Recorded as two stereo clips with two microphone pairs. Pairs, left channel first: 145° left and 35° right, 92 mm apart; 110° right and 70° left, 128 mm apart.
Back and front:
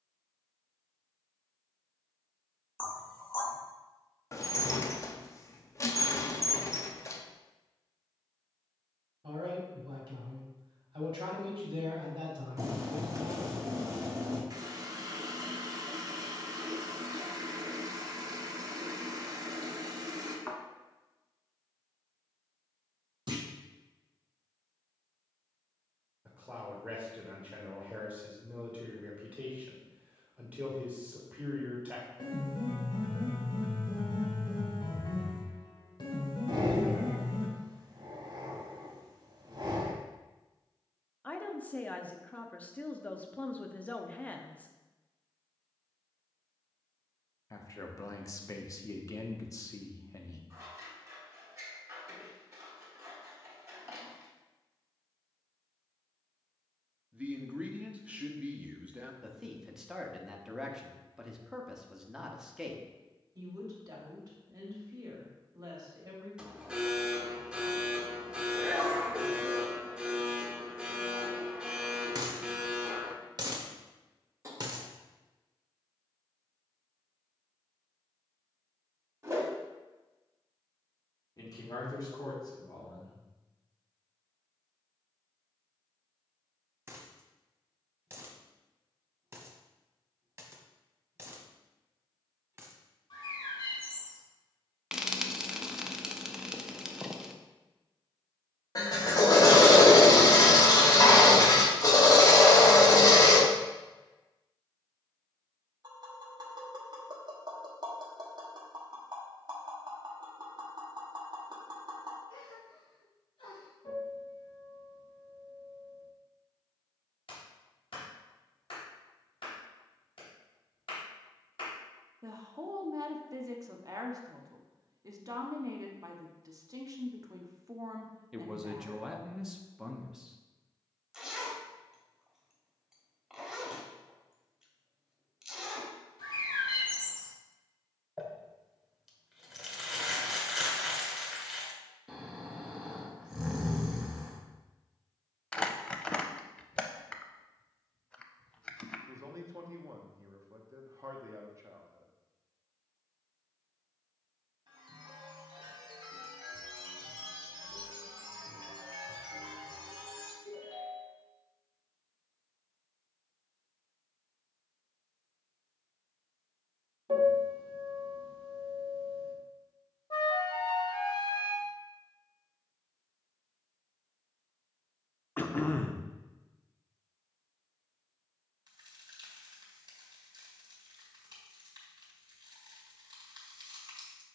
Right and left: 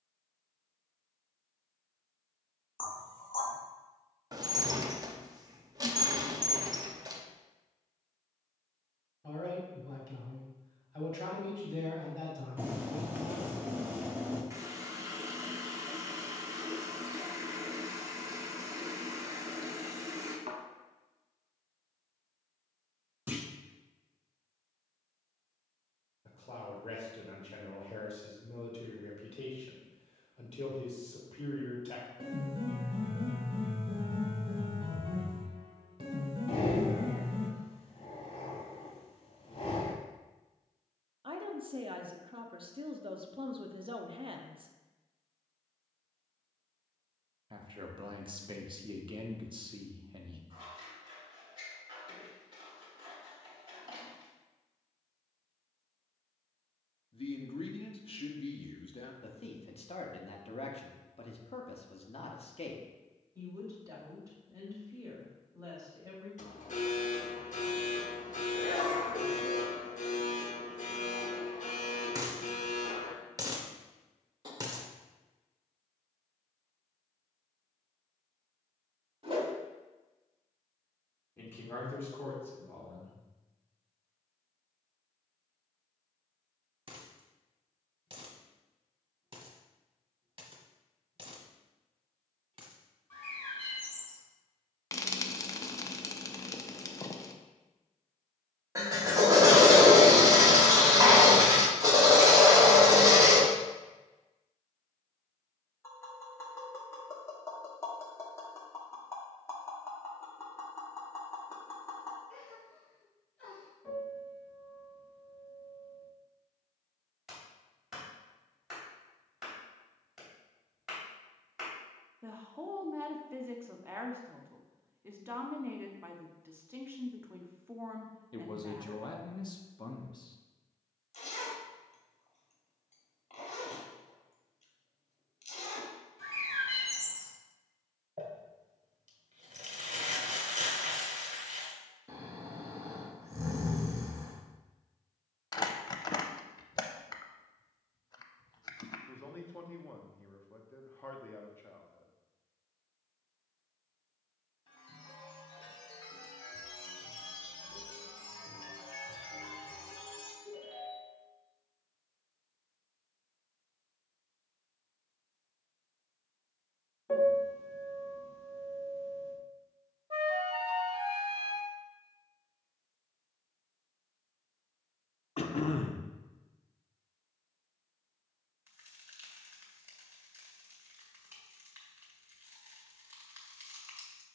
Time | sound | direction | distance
2.8 | knocking | 150° right | 1.7 m
4.3 | dishes clattering | 120° left | 0.6 m
9.2 | a man speaking | 45° right | 2 m
12.6 | boiling | straight ahead | 1.2 m
14.5 | a running tap | 10° left | 0.8 m
20.5 | a thud | 85° left | 1.2 m
23.3 | a clunk | 5° right | 1.5 m
26.2 | a man speaking | 105° right | 1.5 m
32.2 | a piano | 120° left | 1.6 m
36.5 | breathing | 70° right | 1.1 m
41.2 | a woman speaking | 85° left | 0.7 m
47.5 | a man speaking | 110° left | 0.9 m
50.5 | scissors | 25° left | 1.8 m
57.1 | a man speaking | 105° right | 0.9 m
59.2 | a man speaking | 115° right | 1.0 m
63.4 | a woman speaking | 10° left | 2 m
66.4 | an alarm | 115° right | 1.1 m
72.2 | a dropped coin | 10° left | 0.9 m
74.4 | tapping | 20° left | 1.6 m
79.2 | a whoosh | 25° left | 1.9 m
81.4 | a man speaking | 175° right | 2.5 m
86.9 | a dropped coin | 25° left | 1.0 m
93.1 | a bird | 175° right | 3 m
94.9 | frying | 115° right | 0.6 m
98.8 | a drill | 130° left | 1.4 m
105.8 | tapping | 45° right | 1.4 m
112.3 | a gasp | 170° left | 3 m
113.8 | a piano | 175° left | 3 m
117.3 | a clap | 160° left | 3 m
122.2 | a woman speaking | 5° left | 0.8 m
128.3 | a man speaking | 115° right | 0.7 m
131.1 | a zipper | 115° right | 1.4 m
136.2 | a bird | 170° right | 2 m
138.2 | crumpling | 50° left | 1.4 m
142.1 | snoring | 45° left | 1.0 m
145.5 | crumpling | 140° right | 0.5 m
149.1 | a man speaking | 55° right | 0.8 m
154.7 | a chime | 60° right | 1.7 m
160.4 | a ringtone | 170° right | 2.5 m
167.1 | a piano | 40° right | 1.4 m
170.1 | a flute | 115° left | 0.9 m
175.4 | throat clearing | 145° right | 0.6 m
178.7 | a crack | straight ahead | 1.9 m